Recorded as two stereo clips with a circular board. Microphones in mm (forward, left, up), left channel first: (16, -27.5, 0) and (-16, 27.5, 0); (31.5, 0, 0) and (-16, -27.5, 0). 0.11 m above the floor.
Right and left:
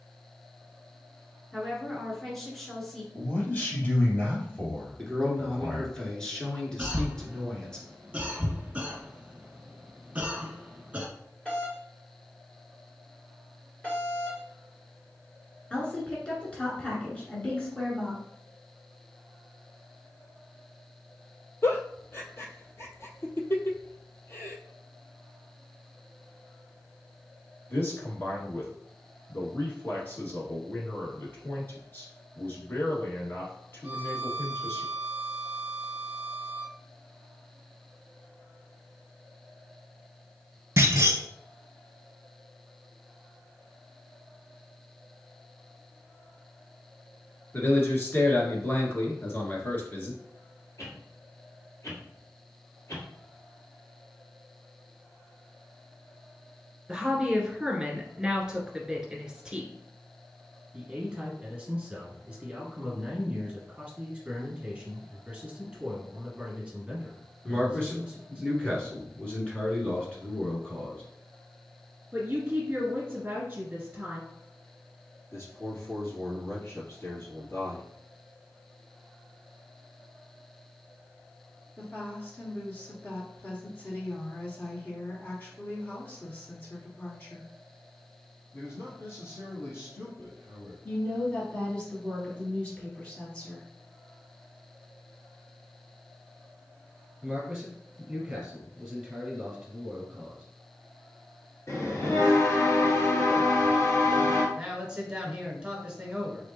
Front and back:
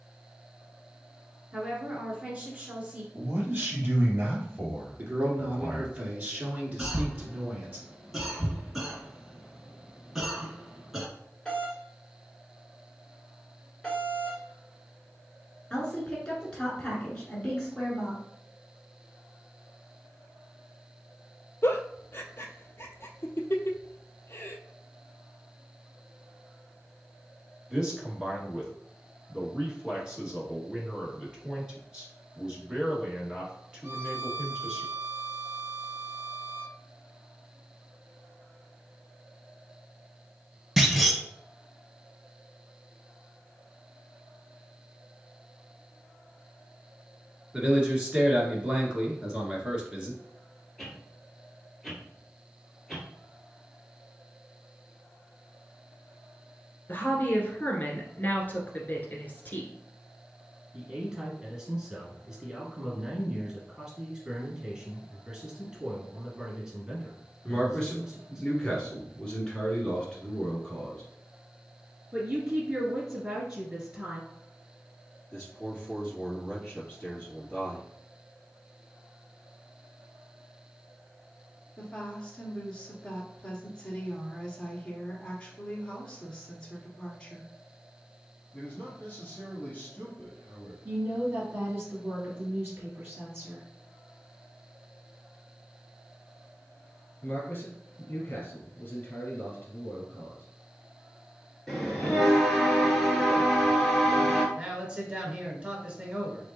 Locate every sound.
1.5 s a woman speaking: 145° right, 1.4 m
3.1 s a man speaking: 110° right, 2 m
5.0 s a man speaking: 125° right, 1.4 m
6.8 s a cough: 135° left, 1.3 m
11.4 s a doorbell: 30° right, 2 m
15.7 s a woman speaking: 15° right, 1.4 m
21.6 s a giggle: 10° right, 0.6 m
27.7 s a man speaking: 85° right, 1.5 m
33.8 s a violin: 175° right, 0.5 m
40.8 s a clunk: 130° left, 0.6 m
47.5 s a man speaking: 90° right, 1.3 m
50.8 s a whoosh: 55° right, 1.7 m
56.9 s a woman speaking: 45° left, 1.6 m
60.7 s a man speaking: 155° left, 1.6 m
67.5 s a man speaking: 25° right, 1.6 m
72.1 s a woman speaking: 155° left, 1.2 m
75.3 s a man speaking: 80° right, 2.5 m
81.8 s a woman speaking: 35° right, 1.4 m
88.5 s a man speaking: 30° right, 1.7 m
90.8 s a woman speaking: 125° right, 1.9 m
97.2 s a man speaking: 30° left, 1.9 m
101.7 s a bell: 60° right, 1.3 m
104.5 s a man speaking: 175° left, 1.2 m